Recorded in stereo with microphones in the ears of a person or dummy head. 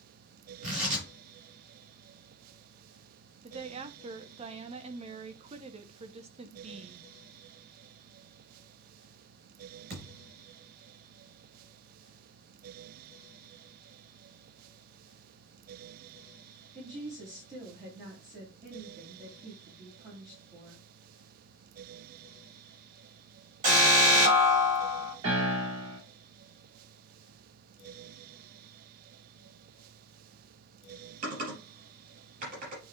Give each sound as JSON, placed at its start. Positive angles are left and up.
{"t": 0.6, "sound": "tearing paper", "side_deg": -35, "distance_m": 3.5}
{"t": 3.4, "sound": "a woman speaking", "side_deg": -30, "distance_m": 0.7}
{"t": 9.9, "sound": "a thud", "side_deg": -50, "distance_m": 3.5}
{"t": 16.8, "sound": "a woman speaking", "side_deg": -30, "distance_m": 3.0}
{"t": 23.6, "sound": "an alarm", "side_deg": -40, "distance_m": 5.0}
{"t": 25.2, "sound": "a piano", "side_deg": -30, "distance_m": 3.5}
{"t": 31.2, "sound": "typing on a keyboard", "side_deg": -45, "distance_m": 5.5}